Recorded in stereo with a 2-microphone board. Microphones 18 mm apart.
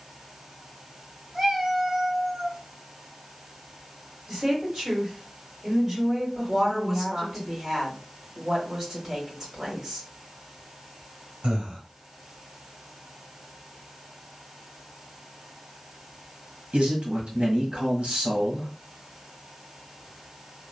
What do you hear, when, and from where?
1.3 s a cat meowing: 25° right (ahead or behind), 1.5 m; by 2.6 s 60° right (ahead or behind), 1.8 m
4.3 s a woman speaking: 30° right (ahead or behind), 2 m
6.5 s a woman speaking: 15° right (ahead or behind), 1.5 m
11.4 s breathing: 75° right (ahead or behind), 0.8 m
16.7 s a man speaking: 80° right, 1.3 m